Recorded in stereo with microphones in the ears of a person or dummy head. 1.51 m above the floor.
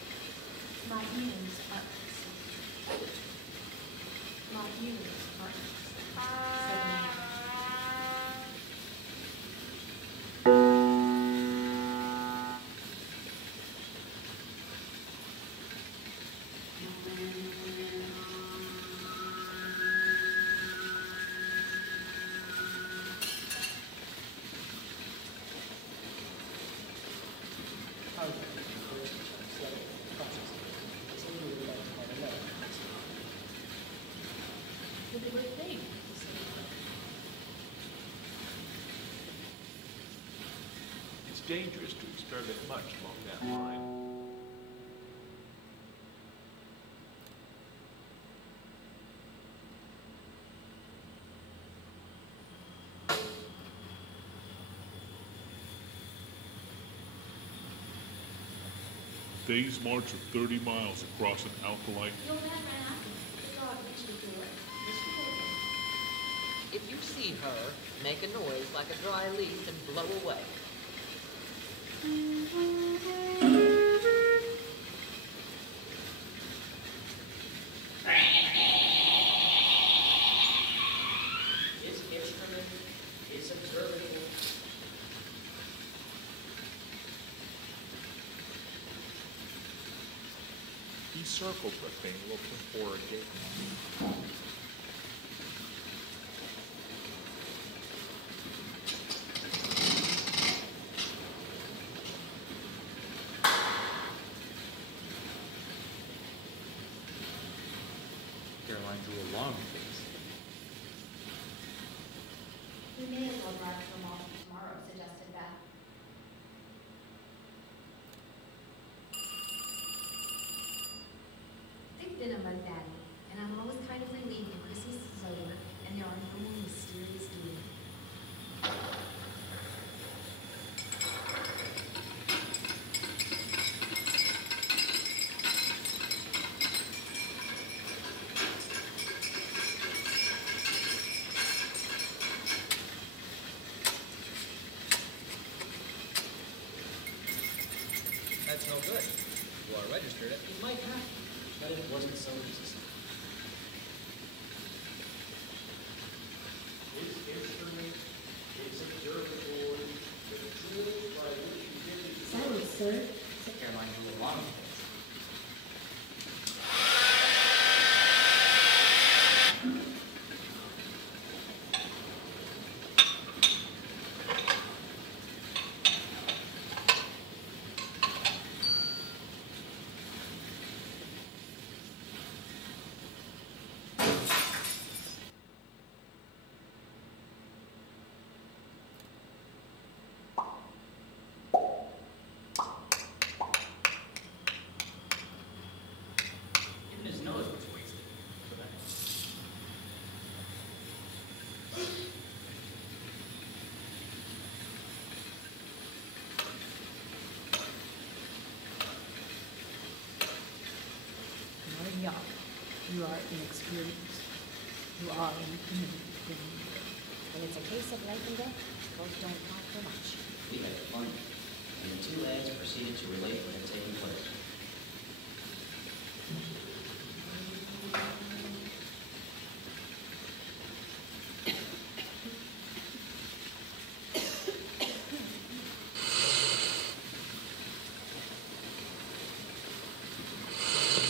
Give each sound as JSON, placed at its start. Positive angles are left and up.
{"t": 0.8, "sound": "a woman speaking", "side_deg": -35, "distance_m": 1.8}
{"t": 2.9, "sound": "a whoosh", "side_deg": -45, "distance_m": 1.0}
{"t": 4.5, "sound": "a woman speaking", "side_deg": 70, "distance_m": 2.0}
{"t": 6.2, "sound": "a trumpet", "side_deg": 20, "distance_m": 1.2}
{"t": 10.4, "sound": "a piano", "side_deg": -40, "distance_m": 0.6}
{"t": 16.8, "sound": "singing", "side_deg": 75, "distance_m": 5.0}
{"t": 23.2, "sound": "dishes clattering", "side_deg": 70, "distance_m": 4.0}
{"t": 28.1, "sound": "a man speaking", "side_deg": -15, "distance_m": 2.0}
{"t": 35.0, "sound": "a woman speaking", "side_deg": 75, "distance_m": 2.5}
{"t": 41.2, "sound": "a man speaking", "side_deg": -10, "distance_m": 1.3}
{"t": 43.4, "sound": "a guitar", "side_deg": 80, "distance_m": 4.5}
{"t": 53.1, "sound": "a snare drum", "side_deg": 10, "distance_m": 0.6}
{"t": 59.3, "sound": "a man speaking", "side_deg": -45, "distance_m": 0.6}
{"t": 62.2, "sound": "a woman speaking", "side_deg": 90, "distance_m": 4.5}
{"t": 64.7, "sound": "a violin", "side_deg": 55, "distance_m": 1.4}
{"t": 66.7, "sound": "a woman speaking", "side_deg": 30, "distance_m": 0.9}
{"t": 72.0, "sound": "a flute", "side_deg": -45, "distance_m": 0.7}
{"t": 73.4, "sound": "hammering", "side_deg": -35, "distance_m": 0.6}
{"t": 78.0, "sound": "a scream", "side_deg": 85, "distance_m": 4.5}
{"t": 81.8, "sound": "a man speaking", "side_deg": 85, "distance_m": 7.0}
{"t": 84.3, "sound": "tearing paper", "side_deg": 20, "distance_m": 2.5}
{"t": 91.1, "sound": "a man speaking", "side_deg": -20, "distance_m": 0.5}
{"t": 93.3, "sound": "a drawer", "side_deg": 75, "distance_m": 7.5}
{"t": 98.9, "sound": "tape being pulled", "side_deg": 65, "distance_m": 2.5}
{"t": 103.4, "sound": "a clap", "side_deg": 65, "distance_m": 1.9}
{"t": 108.7, "sound": "a man speaking", "side_deg": 25, "distance_m": 0.6}
{"t": 113.0, "sound": "a woman speaking", "side_deg": 40, "distance_m": 3.5}
{"t": 119.1, "sound": "a phone ringing", "side_deg": 40, "distance_m": 0.9}
{"t": 122.0, "sound": "a woman speaking", "side_deg": 70, "distance_m": 3.5}
{"t": 128.6, "sound": "a dropped coin", "side_deg": 25, "distance_m": 3.5}
{"t": 130.8, "sound": "cutlery clinking", "side_deg": 35, "distance_m": 1.6}
{"t": 136.9, "sound": "cutlery clinking", "side_deg": 75, "distance_m": 6.5}
{"t": 142.7, "sound": "breathing", "side_deg": 50, "distance_m": 0.8}
{"t": 147.1, "sound": "cutlery clinking", "side_deg": -50, "distance_m": 0.9}
{"t": 148.5, "sound": "a man speaking", "side_deg": -60, "distance_m": 0.8}
{"t": 150.5, "sound": "a man speaking", "side_deg": 70, "distance_m": 2.5}
{"t": 156.9, "sound": "a man speaking", "side_deg": 80, "distance_m": 5.5}
{"t": 162.2, "sound": "a woman speaking", "side_deg": 55, "distance_m": 2.5}
{"t": 163.6, "sound": "a man speaking", "side_deg": 50, "distance_m": 2.5}
{"t": 166.2, "sound": "a hair dryer", "side_deg": 65, "distance_m": 0.8}
{"t": 169.6, "sound": "hammering", "side_deg": 15, "distance_m": 3.0}
{"t": 171.7, "sound": "dishes clattering", "side_deg": -20, "distance_m": 0.7}
{"t": 178.6, "sound": "a bell", "side_deg": 65, "distance_m": 4.5}
{"t": 184.0, "sound": "breaking glass", "side_deg": 70, "distance_m": 4.5}
{"t": 190.4, "sound": "a pop", "side_deg": 30, "distance_m": 2.0}
{"t": 192.6, "sound": "a clap", "side_deg": 50, "distance_m": 0.8}
{"t": 196.9, "sound": "a man speaking", "side_deg": 75, "distance_m": 4.0}
{"t": 198.8, "sound": "a dropped coin", "side_deg": 55, "distance_m": 1.6}
{"t": 201.7, "sound": "a sneeze", "side_deg": 70, "distance_m": 6.0}
{"t": 206.4, "sound": "a clunk", "side_deg": 50, "distance_m": 2.0}
{"t": 211.7, "sound": "a woman speaking", "side_deg": -20, "distance_m": 1.3}
{"t": 217.3, "sound": "a woman speaking", "side_deg": -30, "distance_m": 1.1}
{"t": 220.5, "sound": "a man speaking", "side_deg": 65, "distance_m": 3.0}
{"t": 226.3, "sound": "a microwave", "side_deg": 75, "distance_m": 5.0}
{"t": 227.9, "sound": "a door slam", "side_deg": 85, "distance_m": 5.5}
{"t": 231.4, "sound": "a cough", "side_deg": 5, "distance_m": 2.5}
{"t": 235.9, "sound": "snoring", "side_deg": -55, "distance_m": 0.8}